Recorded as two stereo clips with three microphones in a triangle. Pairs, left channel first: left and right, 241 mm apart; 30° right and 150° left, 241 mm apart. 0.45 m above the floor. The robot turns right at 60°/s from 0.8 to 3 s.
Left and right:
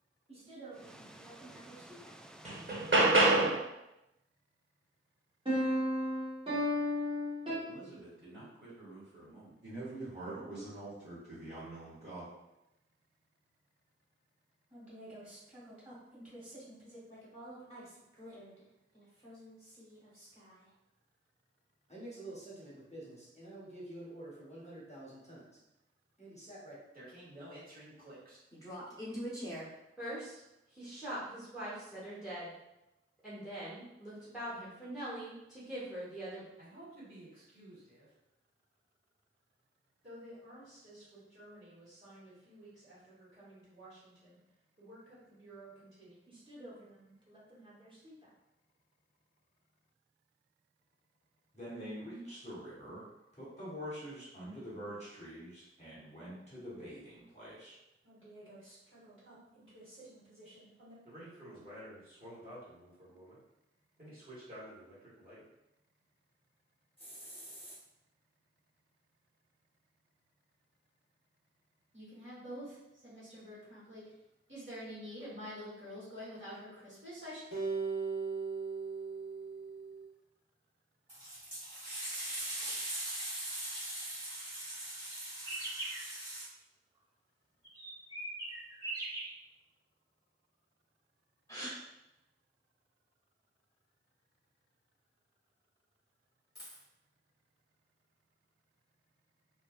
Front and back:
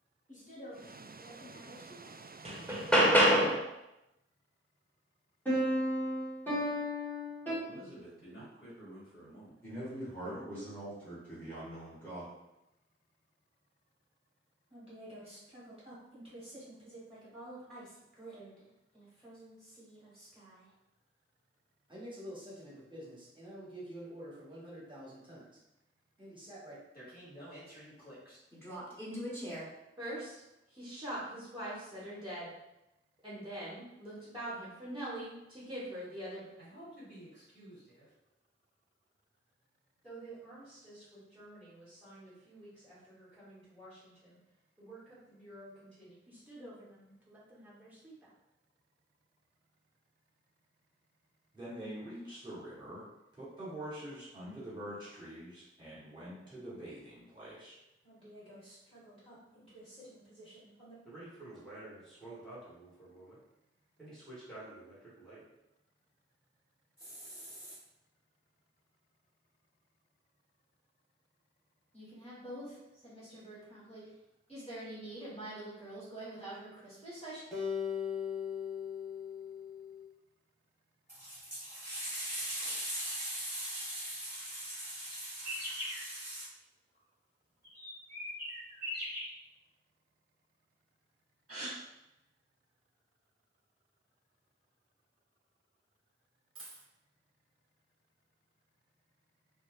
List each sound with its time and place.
0.3 s a woman speaking: 50° right, 1.0 m; by 2.2 s 35° left, 1.0 m
2.5 s hammering: 145° right, 0.5 m; by 3.6 s 115° right, 0.5 m
5.5 s a piano: 100° right, 1.1 m
7.7 s a man speaking: 55° right, 1.5 m
9.6 s a man speaking: 110° right, 1.1 m
14.7 s a woman speaking: 145° right, 1.9 m
17.1 s a woman speaking: 55° left, 1.3 m
21.9 s a man speaking: 105° left, 0.8 m
26.9 s a man speaking: 60° right, 1.2 m
28.5 s a woman speaking: 35° left, 0.8 m
30.0 s a woman speaking: 175° right, 0.8 m
36.6 s a man speaking: 50° right, 1.7 m
40.0 s a woman speaking: 115° right, 2.0 m
46.3 s a woman speaking: 135° right, 0.8 m
51.5 s a man speaking: 100° left, 1.2 m
58.0 s a woman speaking: 95° right, 1.8 m
61.0 s a man speaking: 115° right, 1.4 m
67.0 s a hiss: 35° left, 0.8 m
71.9 s a woman speaking: 90° right, 1.4 m
77.5 s a guitar: 120° right, 1.2 m
81.1 s a running tap: 145° right, 1.8 m
85.5 s a bird: 160° right, 1.0 m
91.5 s a gasp: 165° left, 0.7 m
96.5 s a dropped coin: 130° left, 0.5 m